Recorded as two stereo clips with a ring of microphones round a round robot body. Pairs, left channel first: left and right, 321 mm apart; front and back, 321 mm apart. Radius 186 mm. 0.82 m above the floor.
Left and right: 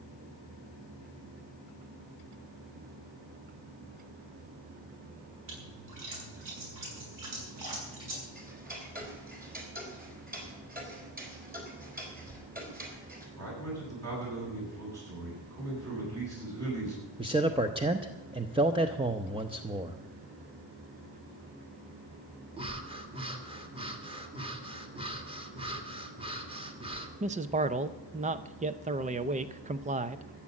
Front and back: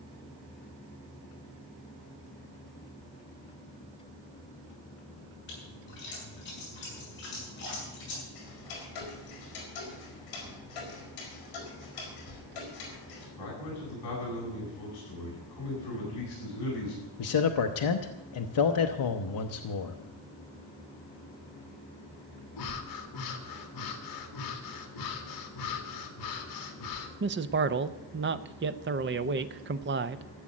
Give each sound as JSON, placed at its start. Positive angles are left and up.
{"t": 5.5, "sound": "a splash", "azimuth_deg": -60, "distance_m": 7.0}
{"t": 8.3, "sound": "ticking", "azimuth_deg": -25, "distance_m": 4.0}
{"t": 13.4, "sound": "a man speaking", "azimuth_deg": -45, "distance_m": 8.5}
{"t": 17.2, "sound": "a man speaking", "azimuth_deg": -15, "distance_m": 0.9}
{"t": 22.6, "sound": "breathing", "azimuth_deg": -15, "distance_m": 1.8}
{"t": 27.2, "sound": "a man speaking", "azimuth_deg": -145, "distance_m": 0.6}